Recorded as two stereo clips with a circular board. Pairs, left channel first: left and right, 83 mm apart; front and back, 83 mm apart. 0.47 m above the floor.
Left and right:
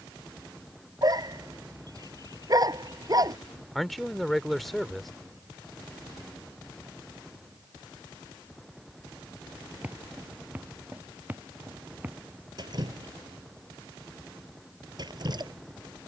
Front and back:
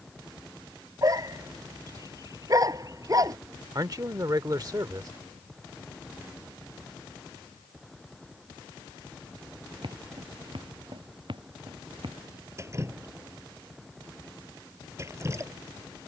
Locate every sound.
1.0 s a dog barking: 135° right
3.8 s a man speaking: straight behind
9.8 s footsteps: 160° right; by 12.5 s 155° right
12.6 s dripping: 125° right